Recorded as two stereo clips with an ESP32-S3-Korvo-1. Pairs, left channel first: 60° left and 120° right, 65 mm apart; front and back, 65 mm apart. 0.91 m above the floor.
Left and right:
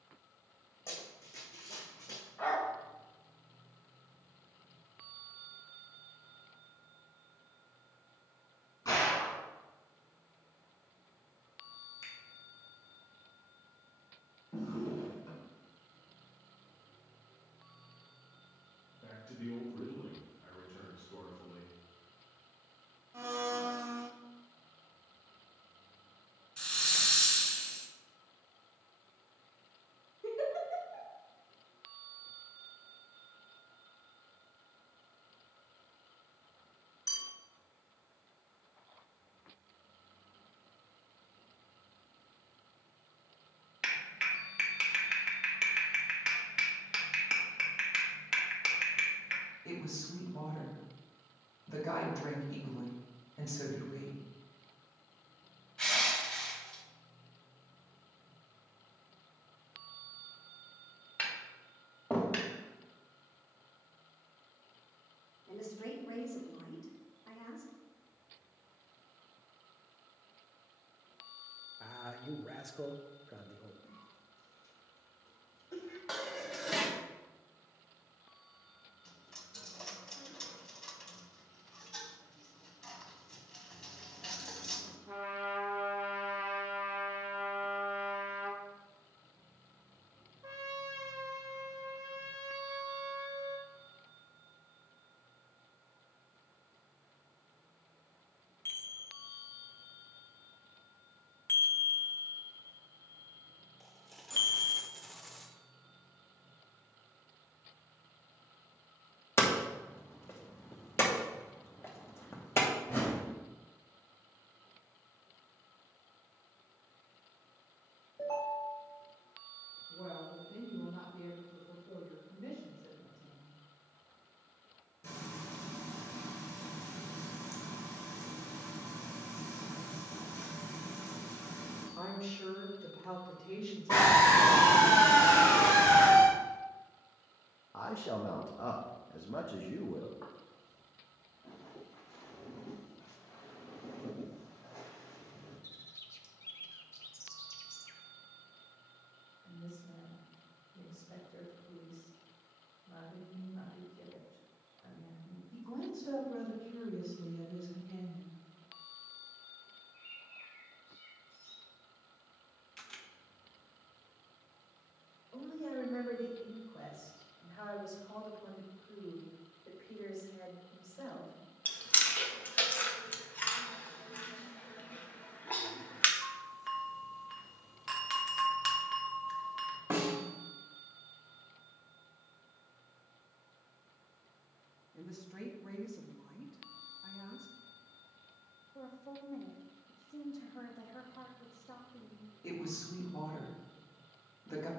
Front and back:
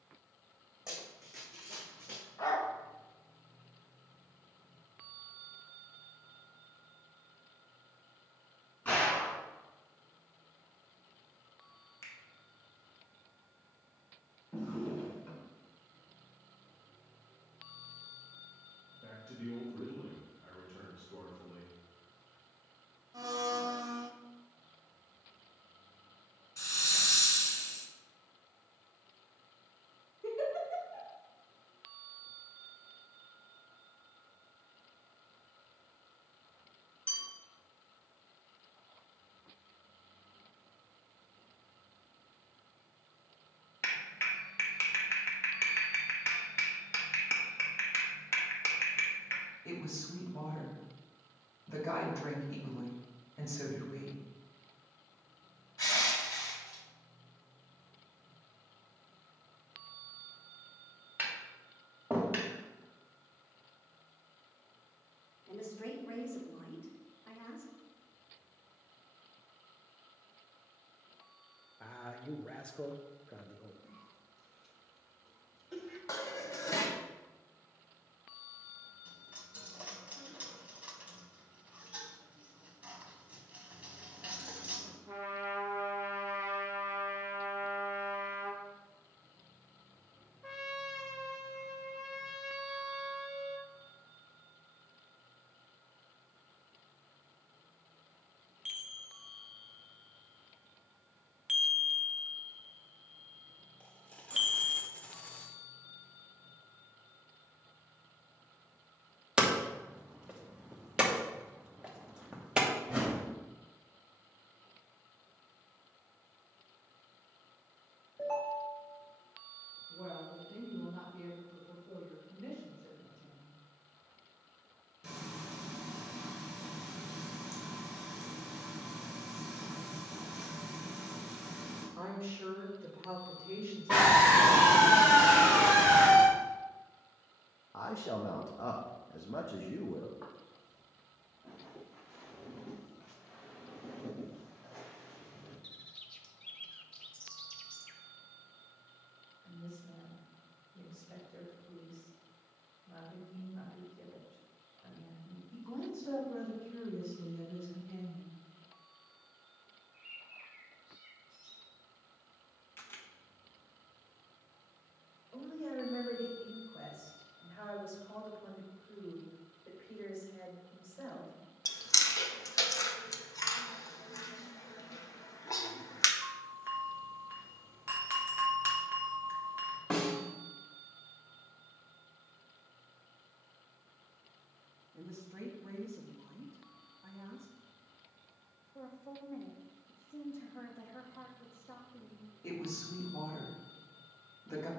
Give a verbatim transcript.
Back to the old riddling, I returned scornfully. It was sweet water. The guide drank eagerly, and so did we. In the straight rays of light? I asked. Ah, you rascal, growled the old man. Well, then you will not be able to fulfill your commission, said Martini. I'm sure the palpitations... I shall mount up as much as you will. In this manner, the inspector of police, Marilyn Marukiewicz, began to... He glanced up rather curiously at his companion. Only I remember the inquest and how I was called upon to prove that Peters had himself... In the straight rays of light? I asked. For a full minute, it seemed to her that her heart would stop beating. It was sweet water. The guy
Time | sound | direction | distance
0.9 | running footsteps | 100° left | 2.5 m
2.4 | a dog barking | 5° left | 1.4 m
8.8 | a gunshot | 70° left | 2.5 m
12.0 | a finger snap | 40° left | 1.5 m
14.5 | a drawer | 65° left | 1.9 m
19.0 | a man speaking | 80° left | 1.8 m
23.1 | a blender | 170° right | 0.6 m
26.6 | a hiss | 15° right | 1.4 m
30.2 | a giggle | 45° left | 2 m
37.1 | a bell | 70° left | 2 m
43.8 | a clap | 45° right | 1.0 m
49.6 | a woman speaking | 40° left | 2 m
55.8 | crushing | 20° right | 1.3 m
61.2 | tapping | 120° left | 1.8 m
65.5 | a woman speaking | 55° left | 2.0 m
71.8 | a man speaking | 30° right | 0.6 m
73.8 | a cough | 90° left | 1.8 m
76.1 | dishes clattering | 35° right | 0.7 m
79.0 | a dropped coin | 135° left | 0.9 m
85.1 | a trumpet | 170° right | 1.2 m
90.4 | a trumpet | 90° right | 0.8 m
98.7 | a chime | 105° left | 0.6 m
103.8 | a dropped coin | 30° right | 0.5 m
109.4 | hammering | 105° left | 1.1 m
112.9 | a whoosh | 105° left | 1.6 m
118.2 | a ringtone | 55° left | 3.5 m
119.9 | a woman speaking | 70° left | 3 m
125.0 | frying | 100° left | 2.5 m
132.0 | a woman speaking | 125° left | 1.6 m
133.9 | a scream | 75° left | 3.5 m
137.7 | a man speaking | 25° left | 0.6 m
140.2 | footsteps | 100° left | 1.8 m
145.6 | a bird | 65° left | 0.5 m
149.4 | a woman speaking | 80° left | 3.5 m
155.5 | a woman speaking | 45° left | 3 m
159.9 | a bird | 105° left | 2.5 m
162.8 | a camera shutter | 20° right | 0.9 m
165.3 | a woman speaking | 50° left | 3 m
171.7 | chewing | straight ahead | 0.6 m
176.2 | a doorbell | 155° left | 1.0 m
179.9 | a snare drum | 75° right | 1.1 m
184.9 | a woman speaking | 150° left | 1.0 m
188.8 | a woman speaking | 50° left | 1.1 m
192.4 | a woman speaking | 35° left | 1.6 m